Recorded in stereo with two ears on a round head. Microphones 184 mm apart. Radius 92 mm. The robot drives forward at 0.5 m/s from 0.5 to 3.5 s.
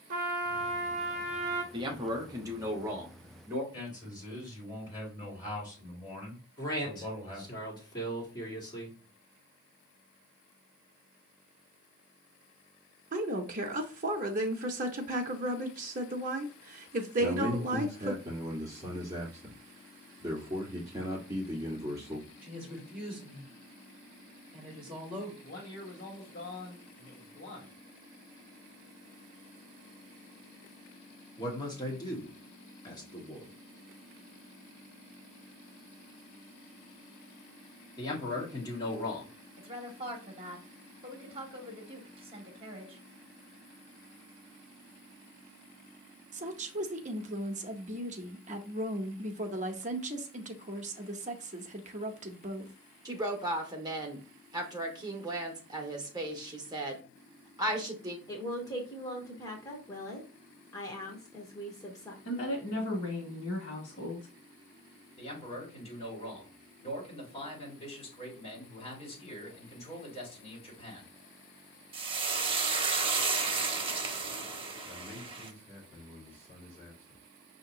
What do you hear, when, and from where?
0.1 s a trumpet: 40° right (ahead or behind), 1.0 m; by 1.6 s 25° right (ahead or behind), 1.5 m
1.7 s a man speaking: 25° right (ahead or behind), 0.9 m; by 3.6 s 10° right (ahead or behind), 1.7 m
3.7 s a man speaking: 20° left (ahead or behind), 3 m
6.6 s a man speaking: 20° left (ahead or behind), 2.5 m
13.1 s a woman speaking: 40° right (ahead or behind), 0.6 m
17.2 s a man speaking: 15° right (ahead or behind), 3 m
22.4 s a woman speaking: 5° right (ahead or behind), 2 m
25.4 s a man speaking: 35° left (ahead or behind), 1.5 m
31.4 s a man speaking: 20° left (ahead or behind), 1.2 m
38.0 s a man speaking: 20° left (ahead or behind), 1.9 m
39.6 s a woman speaking: 25° right (ahead or behind), 1.4 m
46.3 s a woman speaking: 35° right (ahead or behind), 0.8 m
53.0 s a woman speaking: 20° right (ahead or behind), 1.0 m
58.3 s a woman speaking: 20° left (ahead or behind), 1.0 m
62.2 s a woman speaking: 55° left (ahead or behind), 1.5 m
65.2 s a man speaking: 30° left (ahead or behind), 2.5 m
71.9 s frying: 25° right (ahead or behind), 0.7 m
74.8 s a man speaking: 10° left (ahead or behind), 3 m